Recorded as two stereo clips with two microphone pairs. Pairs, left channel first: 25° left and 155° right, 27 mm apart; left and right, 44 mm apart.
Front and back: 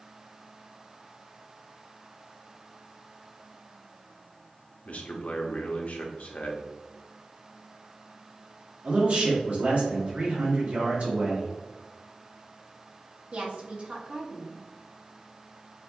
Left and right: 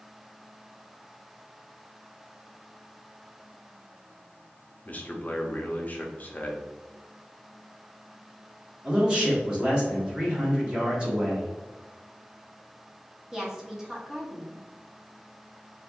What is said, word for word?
Mister Blair wearily shook his head. The little ship was less than three hundred yards away. He has to be taught gardening.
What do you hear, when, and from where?
4.8 s a man speaking: 45° left, 0.9 m
8.8 s a man speaking: 160° right, 1.9 m
13.3 s a woman speaking: 165° right, 1.1 m